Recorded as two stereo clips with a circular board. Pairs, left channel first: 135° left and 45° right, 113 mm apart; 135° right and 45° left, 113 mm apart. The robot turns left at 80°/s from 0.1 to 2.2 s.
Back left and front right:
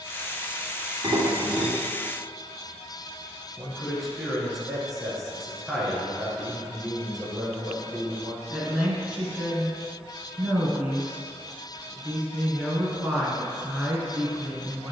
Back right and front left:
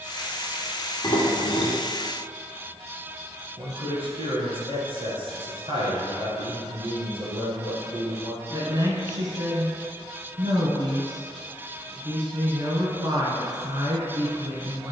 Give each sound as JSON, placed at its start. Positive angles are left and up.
{"t": 1.0, "sound": "dishes clattering", "azimuth_deg": -85, "distance_m": 2.5}
{"t": 3.6, "sound": "a man speaking", "azimuth_deg": 45, "distance_m": 2.0}
{"t": 8.5, "sound": "a woman speaking", "azimuth_deg": 30, "distance_m": 2.0}